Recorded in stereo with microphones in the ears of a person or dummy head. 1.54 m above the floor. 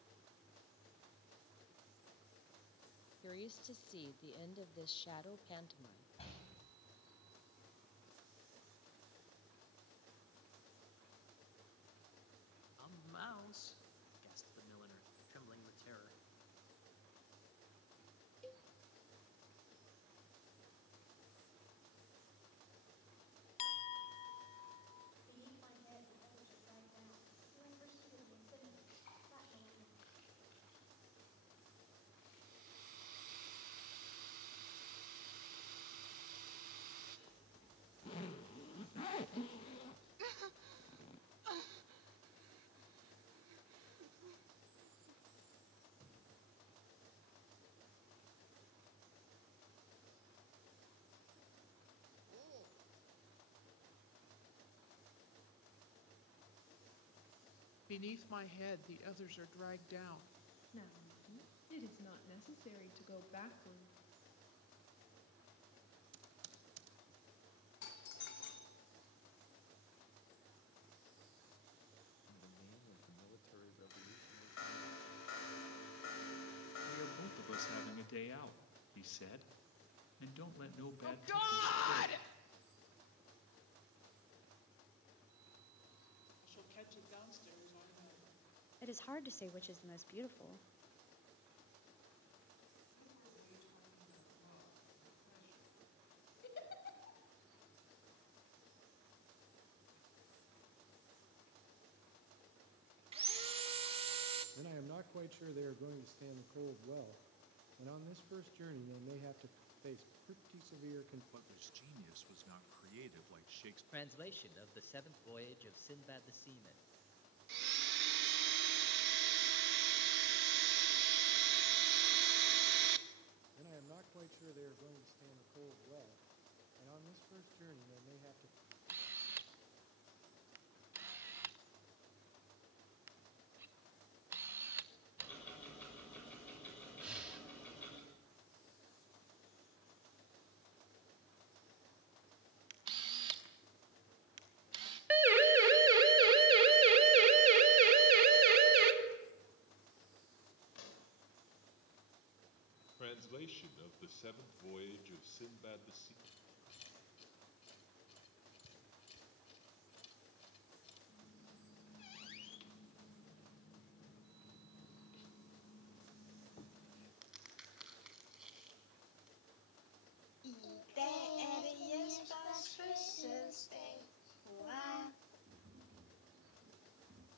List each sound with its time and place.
3.2 s a woman speaking: 25° left (ahead or behind), 0.6 m
6.2 s a door slam: 30° left (ahead or behind), 9.5 m
12.8 s a man speaking: 80° left, 1.3 m
18.4 s a cowbell: centre (ahead or behind), 0.8 m
23.6 s a clink: 35° left (ahead or behind), 0.6 m
25.3 s a woman speaking: 15° left (ahead or behind), 7.5 m
28.9 s footsteps: 50° left (ahead or behind), 9 m; by 33.4 s 65° left (ahead or behind), 13 m
32.4 s a hair dryer: 45° right (ahead or behind), 3 m
37.3 s a zipper: 20° left (ahead or behind), 0.8 m
40.2 s a gasp: 80° right, 0.6 m
46.0 s a cupboard door: 15° left (ahead or behind), 3.5 m
52.3 s a man speaking: 60° right (ahead or behind), 1.5 m
57.9 s a woman speaking: 70° left (ahead or behind), 0.9 m
60.7 s a woman speaking: 40° left (ahead or behind), 2 m
66.1 s typing on a keyboard: 70° right (ahead or behind), 1.7 m
67.8 s a doorbell: 60° left (ahead or behind), 2.5 m
72.3 s a man speaking: 55° left (ahead or behind), 1.2 m
73.9 s a chime: 75° left (ahead or behind), 8 m
76.9 s a man speaking: 70° left (ahead or behind), 2 m
81.0 s a shout: 75° left (ahead or behind), 0.9 m
86.4 s a woman speaking: 45° left (ahead or behind), 4 m
88.8 s a woman speaking: 15° left (ahead or behind), 0.7 m
92.9 s a woman speaking: 60° left (ahead or behind), 9.5 m
96.4 s a giggle: 55° left (ahead or behind), 5 m
103.1 s sawing: 30° right (ahead or behind), 1.4 m
104.5 s a man speaking: 70° right (ahead or behind), 0.9 m
111.3 s a man speaking: 65° right (ahead or behind), 1.2 m
113.9 s a man speaking: 10° left (ahead or behind), 1.1 m
117.5 s a blender: 60° right (ahead or behind), 1.6 m
123.5 s a man speaking: 20° right (ahead or behind), 1.2 m
128.7 s a camera shutter: 10° right (ahead or behind), 0.8 m
135.2 s ticking: 10° left (ahead or behind), 7.5 m
137.0 s breathing: 5° right (ahead or behind), 2 m
142.7 s a camera shutter: 20° right (ahead or behind), 1.2 m
145.1 s a siren: 10° right (ahead or behind), 2.5 m; by 148.9 s 55° right (ahead or behind), 2.5 m
150.8 s a pop: 75° left (ahead or behind), 4 m
153.0 s a man speaking: 40° left (ahead or behind), 1.7 m
156.2 s a squeak: 30° left (ahead or behind), 3.5 m
161.1 s a squeak: 30° left (ahead or behind), 0.6 m
167.2 s a crack: 5° right (ahead or behind), 4 m
170.4 s singing: 75° left (ahead or behind), 0.6 m
175.5 s tapping: 40° right (ahead or behind), 4.5 m